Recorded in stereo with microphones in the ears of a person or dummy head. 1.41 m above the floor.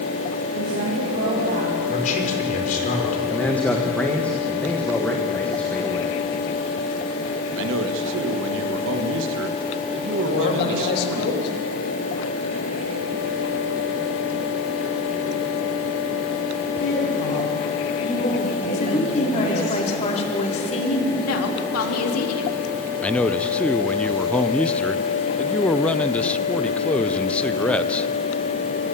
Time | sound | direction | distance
0.5 | a woman speaking | 50° right (ahead or behind) | 3.5 m
1.9 | a man speaking | 45° left (ahead or behind) | 5.5 m
3.3 | a man speaking | 5° left (ahead or behind) | 1.6 m
7.6 | a man speaking | 70° right (ahead or behind) | 1.7 m
10.2 | a man speaking | 60° left (ahead or behind) | 2.5 m
16.8 | a woman speaking | 90° left | 10 m
18.7 | a woman speaking | 35° left (ahead or behind) | 4 m
21.2 | a woman speaking | 85° left | 3 m
23.0 | a man speaking | 5° left (ahead or behind) | 0.6 m